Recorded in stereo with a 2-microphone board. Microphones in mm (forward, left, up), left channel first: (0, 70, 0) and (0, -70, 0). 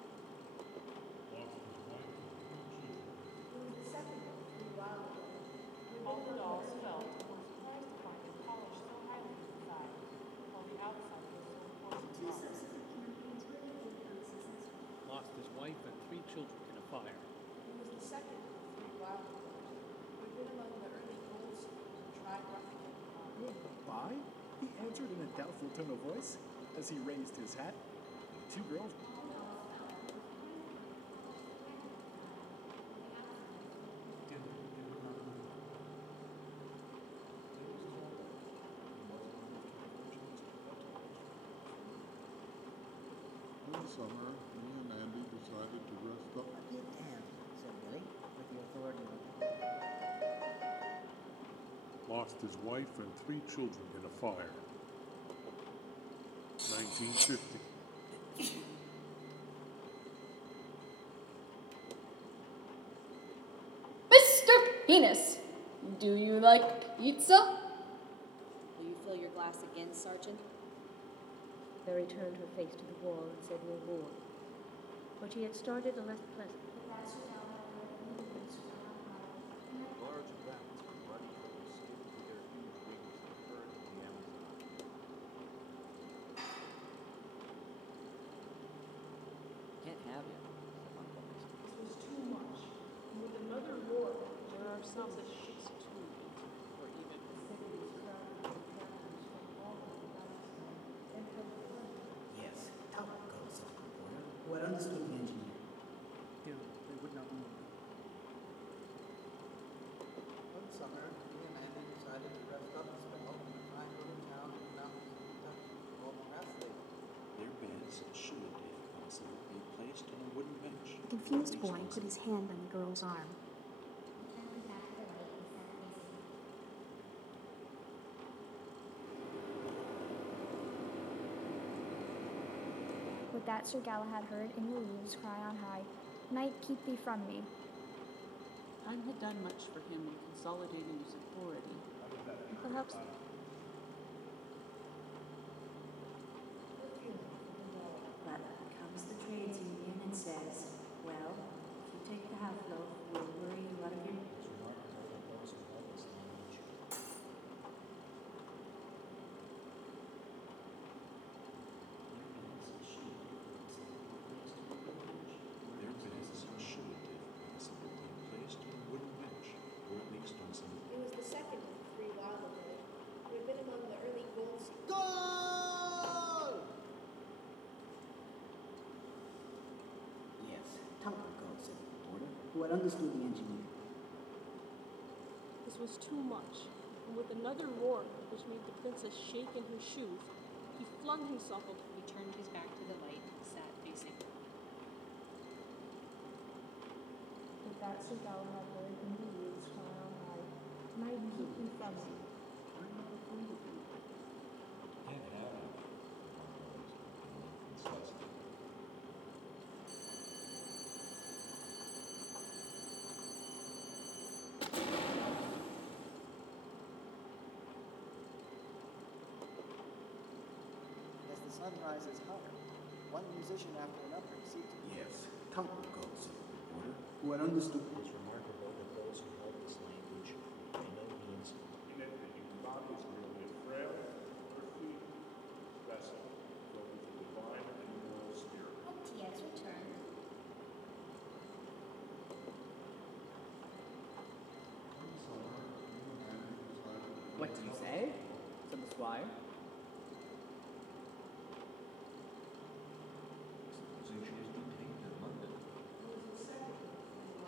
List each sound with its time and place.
1.3 s a man speaking: 75° left (ahead or behind), 3.5 m; by 3.4 s 60° left (ahead or behind), 6 m
3.5 s a woman speaking: 15° right (ahead or behind), 2.5 m
6.0 s a woman speaking: 60° left (ahead or behind), 2.5 m
12.1 s a woman speaking: 25° left (ahead or behind), 8 m
15.1 s a man speaking: 10° left (ahead or behind), 0.7 m
17.7 s a woman speaking: centre (ahead or behind), 4.5 m
23.4 s a man speaking: 15° left (ahead or behind), 0.8 m
29.0 s a woman speaking: 75° left (ahead or behind), 6.5 m
34.3 s a man speaking: 85° left, 3.5 m
37.5 s a man speaking: 50° right (ahead or behind), 3.5 m
43.6 s a man speaking: 50° right (ahead or behind), 1.1 m
46.5 s a man speaking: 20° right (ahead or behind), 1.0 m
49.4 s a piano: 25° right (ahead or behind), 0.6 m
52.1 s a man speaking: 25° left (ahead or behind), 0.5 m
56.6 s cutlery clinking: 40° left (ahead or behind), 0.8 m
58.1 s a sneeze: 50° left (ahead or behind), 1.9 m
64.1 s a shout: 30° right (ahead or behind), 0.6 m
68.8 s a woman speaking: 45° right (ahead or behind), 0.9 m
71.9 s a woman speaking: 5° left (ahead or behind), 0.9 m
76.7 s a woman speaking: 30° left (ahead or behind), 9.5 m
80.0 s a man speaking: 25° right (ahead or behind), 0.8 m
86.4 s dishes clattering: 55° left (ahead or behind), 10 m
89.8 s a man speaking: 5° right (ahead or behind), 0.7 m
91.6 s a woman speaking: 60° left (ahead or behind), 2.5 m
94.5 s a woman speaking: 35° left (ahead or behind), 0.9 m
97.3 s a woman speaking: 15° right (ahead or behind), 3.5 m
102.3 s a man speaking: 80° left, 4 m
106.4 s a man speaking: 15° right (ahead or behind), 1.1 m
110.5 s a man speaking: 40° left (ahead or behind), 2 m
117.4 s a man speaking: 60° left (ahead or behind), 1.2 m
121.0 s a woman speaking: 20° right (ahead or behind), 0.5 m
124.2 s a woman speaking: 15° left (ahead or behind), 4.5 m
128.9 s a microwave: 75° left (ahead or behind), 4.5 m
133.3 s a woman speaking: 10° left (ahead or behind), 0.5 m
138.8 s a woman speaking: 30° left (ahead or behind), 1.1 m
142.0 s a man speaking: 70° left (ahead or behind), 3.5 m
146.8 s a woman speaking: 65° right (ahead or behind), 4 m
148.2 s a woman speaking: 15° left (ahead or behind), 2.5 m
154.3 s a man speaking: 50° right (ahead or behind), 4 m
156.9 s cutlery clinking: 20° right (ahead or behind), 1.0 m
162.1 s a man speaking: 10° right (ahead or behind), 6 m
165.8 s a man speaking: 55° left (ahead or behind), 1.5 m
170.9 s a woman speaking: 65° right (ahead or behind), 3 m
174.9 s a shout: 30° right (ahead or behind), 0.7 m
180.4 s a man speaking: 40° left (ahead or behind), 1.3 m
185.7 s a woman speaking: 40° right (ahead or behind), 0.6 m
192.0 s a woman speaking: 60° left (ahead or behind), 1.0 m
197.7 s a woman speaking: 15° left (ahead or behind), 1.4 m
201.1 s a man speaking: 20° right (ahead or behind), 1.5 m
205.0 s a man speaking: 55° right (ahead or behind), 3.5 m
209.9 s a bell: 25° right (ahead or behind), 1.4 m
214.6 s an explosion: 40° left (ahead or behind), 1.4 m
221.3 s a man speaking: 30° right (ahead or behind), 1.7 m
224.8 s a man speaking: 15° right (ahead or behind), 1.5 m
227.9 s a man speaking: 75° left (ahead or behind), 2 m
231.9 s a man speaking: 50° left (ahead or behind), 2.5 m
238.8 s a woman speaking: centre (ahead or behind), 5.5 m
244.9 s a man speaking: 75° left (ahead or behind), 6 m
247.4 s a man speaking: 15° left (ahead or behind), 0.9 m
253.7 s a man speaking: 5° left (ahead or behind), 4 m
256.0 s a woman speaking: 40° left (ahead or behind), 9 m